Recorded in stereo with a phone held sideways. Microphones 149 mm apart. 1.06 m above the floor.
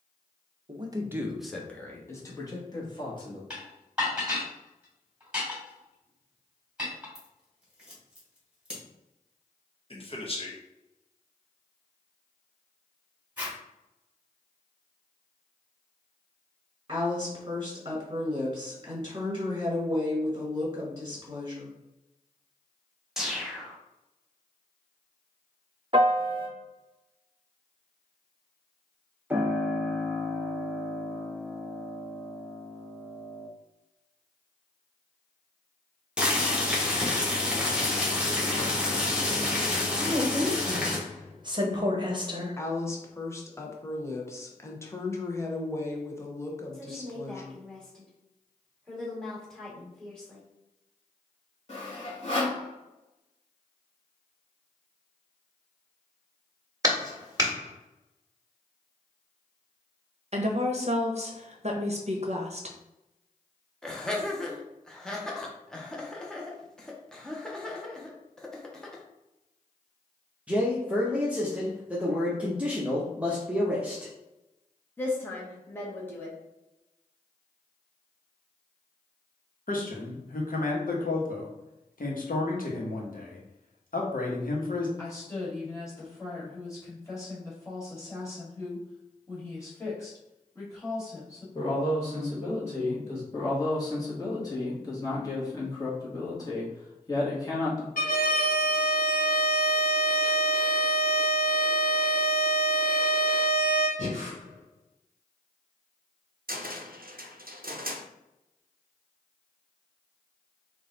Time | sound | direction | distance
0.7 | a man speaking | 35° right (ahead or behind) | 0.7 m
3.5 | dishes clattering | 10° right (ahead or behind) | 2 m
7.2 | scissors | 10° right (ahead or behind) | 1.5 m
9.9 | a man speaking | 40° left (ahead or behind) | 1.1 m
13.4 | a zipper | 10° right (ahead or behind) | 2 m
16.9 | a woman speaking | 35° right (ahead or behind) | 1.4 m
23.2 | a whoosh | 5° right (ahead or behind) | 1.0 m
25.9 | a piano | 35° right (ahead or behind) | 0.7 m
29.3 | a piano | 10° right (ahead or behind) | 0.8 m
36.2 | boiling | 5° right (ahead or behind) | 1.3 m
40.0 | a woman speaking | 30° right (ahead or behind) | 1.0 m
42.6 | a woman speaking | 20° left (ahead or behind) | 0.8 m
46.7 | a woman speaking | 5° left (ahead or behind) | 1.9 m
51.7 | sawing | 40° left (ahead or behind) | 1.9 m
56.8 | a clap | 25° right (ahead or behind) | 1.2 m
60.3 | a woman speaking | 45° right (ahead or behind) | 0.8 m
63.8 | laughter | 5° left (ahead or behind) | 0.9 m
70.5 | a man speaking | 10° right (ahead or behind) | 0.7 m
75.0 | a woman speaking | 15° left (ahead or behind) | 1.5 m
79.7 | a man speaking | 70° left (ahead or behind) | 1.1 m
85.0 | a woman speaking | 20° left (ahead or behind) | 2 m
91.5 | a man speaking | 45° left (ahead or behind) | 1.5 m
93.3 | a man speaking | 25° left (ahead or behind) | 1.5 m
98.0 | a violin | 70° left (ahead or behind) | 0.8 m
104.0 | breathing | 50° left (ahead or behind) | 1.8 m
106.5 | a cupboard door | 75° right (ahead or behind) | 0.5 m